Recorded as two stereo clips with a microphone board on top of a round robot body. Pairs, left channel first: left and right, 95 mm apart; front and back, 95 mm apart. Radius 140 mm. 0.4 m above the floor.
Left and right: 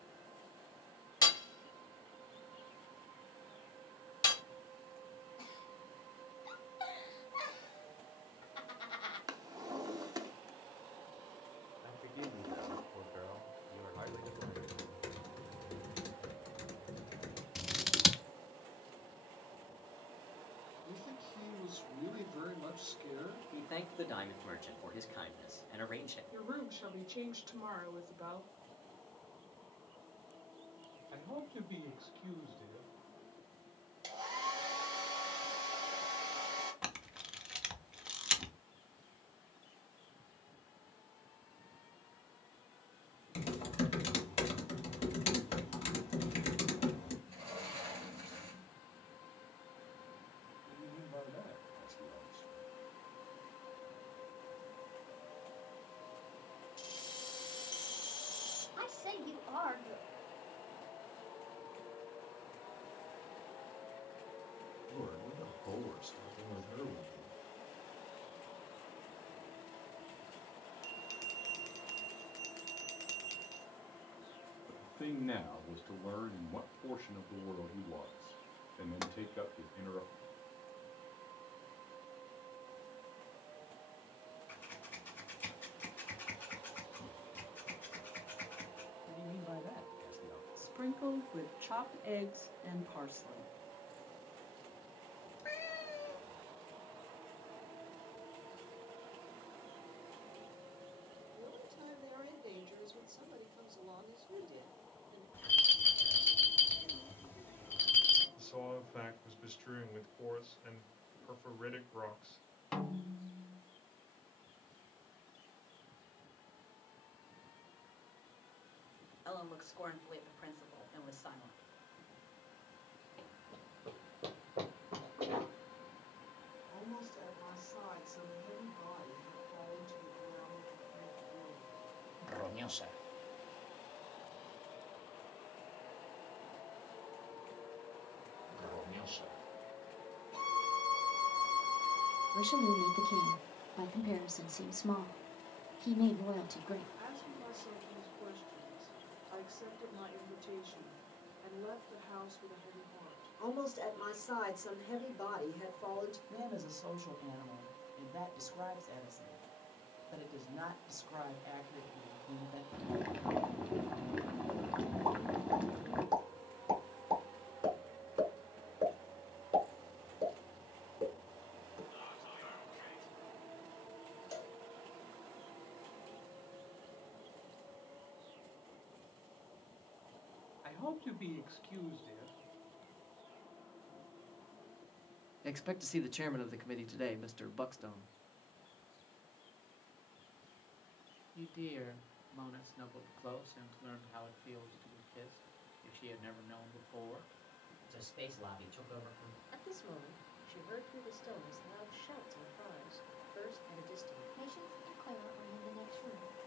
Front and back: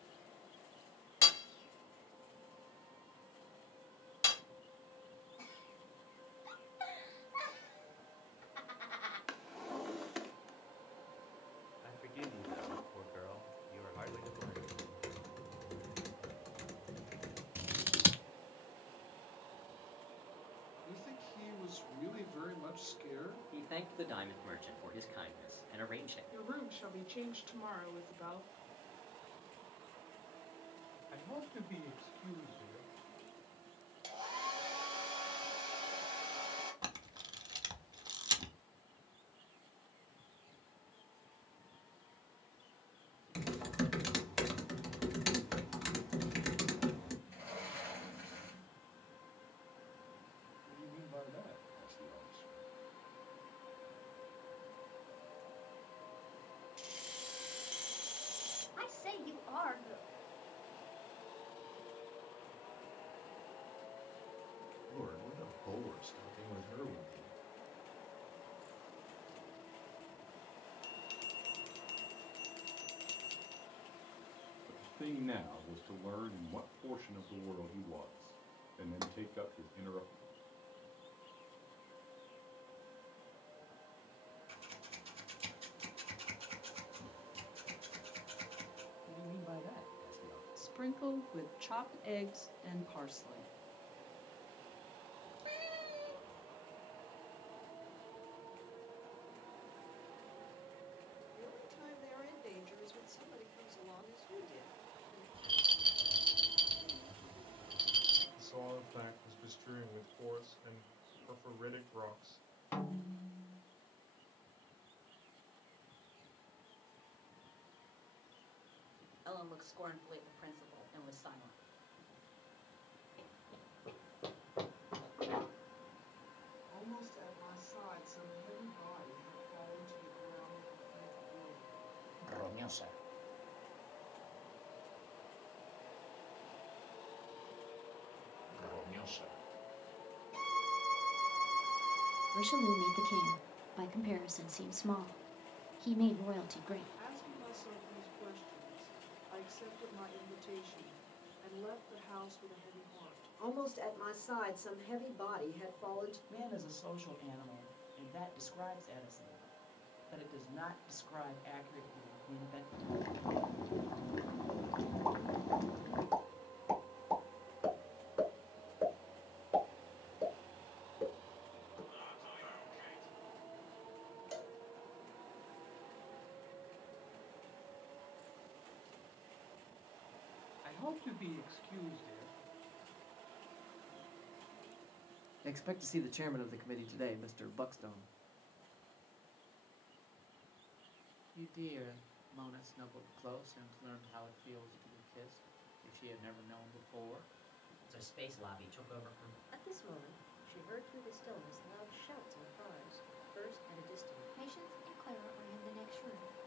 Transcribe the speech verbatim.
I forgive you now, poor girl. You are hardly to blame. You think he was really very much scared? He thanked the diamond merchant for his kindness and arranged it. Your room shall be changed tomorrow, Isabel. I hope to be excused, dear. What do you mean by that? Asked the officer. I say you are good. Lord, what a bore talking with her would be. But the thing now was to learn in what portion of the world he was, and then take up his inner What do you mean by that? Asked the officer. Sprinkled with chopped eggs and parsley. The only time they are in danger is when somebody comes along as you did. And the soil, in fact, was bestrewn with quartz and porphyritic rocks. Ellen looked scornfully at the principal and was silent. Almost at my side, some heavy body had fallen to the ground with a faint groan. Roñosa. Roñosa. Richelieu made the king, by comparison, seem small. He made royalty great. Asking myself these questions, I accepted my invitation and left the house with a heavy heart. Almost at my side, some heavy body had fallen to... Man is a social animal, and that describes Edison. But it does not describe accurately the inventor. I hope to be excused, dear. I expect to see the chairman of the committee today, Mister Buckstone. You dear. Mona snuggled close and learned how it feels to be kissed, if she had never known before. The space lobby took over from... At this moment, she heard through the stillness loud shouts and cries, first at a distance. Patience and Clara are in the next room.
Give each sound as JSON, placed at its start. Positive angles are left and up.
{"t": 1.2, "sound": "hammering", "azimuth_deg": 50, "distance_m": 1.1}
{"t": 5.4, "sound": "a giggle", "azimuth_deg": 65, "distance_m": 1.6}
{"t": 9.3, "sound": "a drawer", "azimuth_deg": -95, "distance_m": 0.7}
{"t": 11.8, "sound": "a man speaking", "azimuth_deg": -75, "distance_m": 0.9}
{"t": 13.9, "sound": "typing on a keyboard", "azimuth_deg": 90, "distance_m": 1.8}
{"t": 17.6, "sound": "scissors", "azimuth_deg": -175, "distance_m": 0.7}
{"t": 20.8, "sound": "a man speaking", "azimuth_deg": -90, "distance_m": 2.0}
{"t": 23.5, "sound": "a man speaking", "azimuth_deg": 130, "distance_m": 1.1}
{"t": 26.3, "sound": "a woman speaking", "azimuth_deg": -110, "distance_m": 1.6}
{"t": 31.1, "sound": "a man speaking", "azimuth_deg": -115, "distance_m": 1.9}
{"t": 34.0, "sound": "a hair dryer", "azimuth_deg": -140, "distance_m": 0.5}
{"t": 36.8, "sound": "a camera shutter", "azimuth_deg": -170, "distance_m": 0.8}
{"t": 43.4, "sound": "typing on a keyboard", "azimuth_deg": 90, "distance_m": 1.1}
{"t": 47.2, "sound": "a sliding door", "azimuth_deg": -110, "distance_m": 1.8}
{"t": 50.7, "sound": "a man speaking", "azimuth_deg": 115, "distance_m": 1.1}
{"t": 56.8, "sound": "keys jangling", "azimuth_deg": 100, "distance_m": 1.0}
{"t": 58.8, "sound": "a woman speaking", "azimuth_deg": -75, "distance_m": 1.2}
{"t": 64.9, "sound": "a man speaking", "azimuth_deg": 75, "distance_m": 1.6}
{"t": 70.8, "sound": "a bell", "azimuth_deg": 35, "distance_m": 0.7}
{"t": 74.7, "sound": "a man speaking", "azimuth_deg": 140, "distance_m": 0.9}
{"t": 79.0, "sound": "tapping", "azimuth_deg": -175, "distance_m": 0.6}
{"t": 84.5, "sound": "scissors", "azimuth_deg": 160, "distance_m": 0.6}
{"t": 89.1, "sound": "a man speaking", "azimuth_deg": -145, "distance_m": 0.8}
{"t": 90.6, "sound": "a woman speaking", "azimuth_deg": -110, "distance_m": 0.8}
{"t": 95.2, "sound": "a cat meowing", "azimuth_deg": 155, "distance_m": 0.6}
{"t": 101.4, "sound": "a man speaking", "azimuth_deg": -95, "distance_m": 1.1}
{"t": 105.3, "sound": "a rattle", "azimuth_deg": 155, "distance_m": 0.8}
{"t": 108.4, "sound": "a man speaking", "azimuth_deg": 165, "distance_m": 1.2}
{"t": 112.7, "sound": "a snare drum", "azimuth_deg": 20, "distance_m": 1.5}
{"t": 119.2, "sound": "a woman speaking", "azimuth_deg": 140, "distance_m": 1.2}
{"t": 123.2, "sound": "running footsteps", "azimuth_deg": 0, "distance_m": 0.7}
{"t": 126.7, "sound": "a woman speaking", "azimuth_deg": 60, "distance_m": 2.0}
{"t": 132.2, "sound": "a man speaking", "azimuth_deg": -170, "distance_m": 0.8}
{"t": 138.5, "sound": "a man speaking", "azimuth_deg": -85, "distance_m": 1.5}
{"t": 140.3, "sound": "a violin", "azimuth_deg": -85, "distance_m": 2.0}
{"t": 142.3, "sound": "a woman speaking", "azimuth_deg": 95, "distance_m": 1.0}
{"t": 147.0, "sound": "a woman speaking", "azimuth_deg": -95, "distance_m": 1.1}
{"t": 153.4, "sound": "a woman speaking", "azimuth_deg": 70, "distance_m": 1.3}
{"t": 156.3, "sound": "a woman speaking", "azimuth_deg": -75, "distance_m": 1.4}
{"t": 162.7, "sound": "boiling", "azimuth_deg": -20, "distance_m": 0.9}
{"t": 165.1, "sound": "a pop", "azimuth_deg": -120, "distance_m": 2.0}
{"t": 171.9, "sound": "whispering", "azimuth_deg": 70, "distance_m": 1.8}
{"t": 174.3, "sound": "a cowbell", "azimuth_deg": 90, "distance_m": 1.5}
{"t": 180.6, "sound": "a man speaking", "azimuth_deg": 135, "distance_m": 1.3}
{"t": 185.4, "sound": "a man speaking", "azimuth_deg": 180, "distance_m": 0.8}
{"t": 191.3, "sound": "a man speaking", "azimuth_deg": 145, "distance_m": 0.9}
{"t": 197.9, "sound": "a man speaking", "azimuth_deg": -90, "distance_m": 2.0}
{"t": 199.5, "sound": "a woman speaking", "azimuth_deg": 55, "distance_m": 1.0}
{"t": 204.3, "sound": "a woman speaking", "azimuth_deg": 85, "distance_m": 1.4}